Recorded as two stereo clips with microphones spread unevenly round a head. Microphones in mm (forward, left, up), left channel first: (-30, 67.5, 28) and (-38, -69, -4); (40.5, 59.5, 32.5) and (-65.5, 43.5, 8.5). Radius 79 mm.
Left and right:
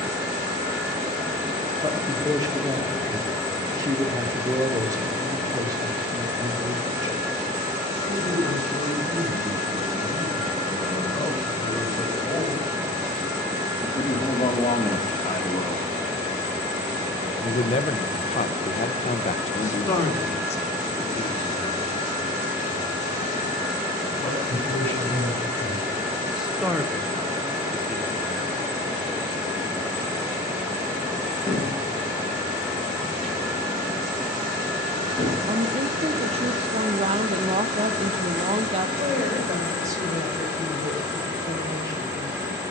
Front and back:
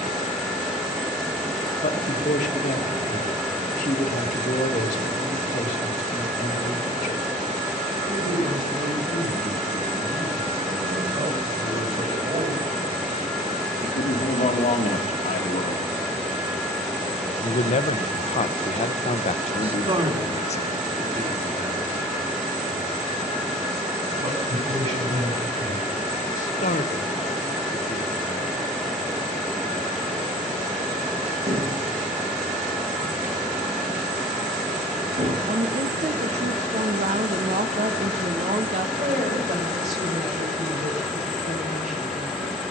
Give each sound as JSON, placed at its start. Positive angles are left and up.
{"t": 1.8, "sound": "a man speaking", "azimuth_deg": -25, "distance_m": 2.5}
{"t": 8.0, "sound": "a man speaking", "azimuth_deg": 155, "distance_m": 7.0}
{"t": 13.8, "sound": "a man speaking", "azimuth_deg": 15, "distance_m": 1.6}
{"t": 17.4, "sound": "a man speaking", "azimuth_deg": 30, "distance_m": 0.9}
{"t": 19.6, "sound": "a man speaking", "azimuth_deg": 155, "distance_m": 4.0}
{"t": 24.2, "sound": "a man speaking", "azimuth_deg": 160, "distance_m": 9.0}
{"t": 26.4, "sound": "a man speaking", "azimuth_deg": -10, "distance_m": 1.0}
{"t": 31.5, "sound": "a cupboard door", "azimuth_deg": 175, "distance_m": 7.5}
{"t": 35.5, "sound": "a woman speaking", "azimuth_deg": -140, "distance_m": 1.0}
{"t": 39.0, "sound": "a woman speaking", "azimuth_deg": -160, "distance_m": 6.5}